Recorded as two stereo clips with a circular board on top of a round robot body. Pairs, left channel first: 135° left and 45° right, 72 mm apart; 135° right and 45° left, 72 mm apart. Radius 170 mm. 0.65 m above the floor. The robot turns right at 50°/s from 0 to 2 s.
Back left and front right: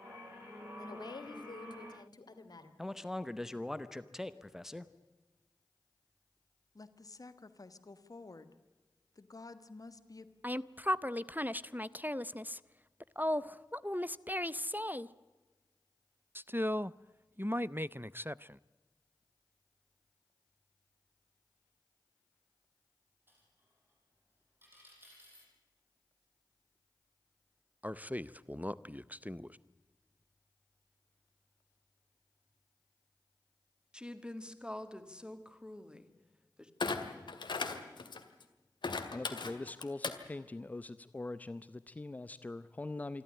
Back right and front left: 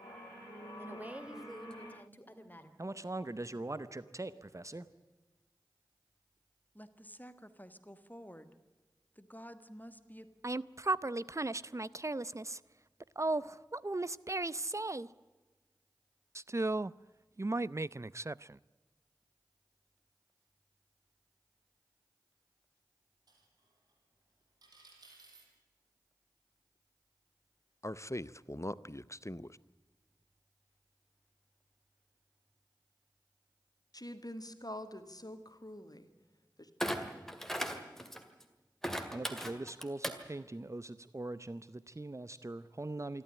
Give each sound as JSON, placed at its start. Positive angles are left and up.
{"t": 0.8, "sound": "a woman speaking", "azimuth_deg": 100, "distance_m": 2.5}
{"t": 2.8, "sound": "a man speaking", "azimuth_deg": 35, "distance_m": 1.1}
{"t": 6.8, "sound": "a woman speaking", "azimuth_deg": 160, "distance_m": 1.8}
{"t": 10.4, "sound": "a woman speaking", "azimuth_deg": 15, "distance_m": 0.9}
{"t": 16.4, "sound": "a man speaking", "azimuth_deg": 10, "distance_m": 0.6}
{"t": 23.3, "sound": "a dropped coin", "azimuth_deg": 15, "distance_m": 5.0}
{"t": 27.8, "sound": "a man speaking", "azimuth_deg": -110, "distance_m": 0.8}
{"t": 33.9, "sound": "a woman speaking", "azimuth_deg": -120, "distance_m": 2.0}
{"t": 36.8, "sound": "a clunk", "azimuth_deg": 140, "distance_m": 2.0}
{"t": 39.1, "sound": "a man speaking", "azimuth_deg": 70, "distance_m": 0.9}